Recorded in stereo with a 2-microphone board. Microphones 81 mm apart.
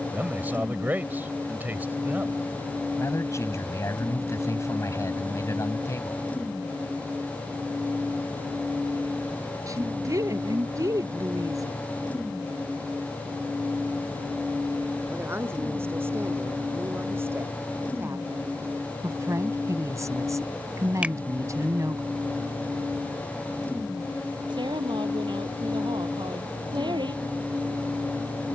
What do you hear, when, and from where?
0.1 s a man speaking: 25° right (ahead or behind)
3.0 s a man speaking: 40° left (ahead or behind)
9.7 s a woman speaking: 40° right (ahead or behind)
15.1 s a woman speaking: 25° right (ahead or behind)
19.0 s a woman speaking: 40° right (ahead or behind)
21.0 s a finger snap: 15° right (ahead or behind)
24.5 s a woman speaking: 70° right (ahead or behind)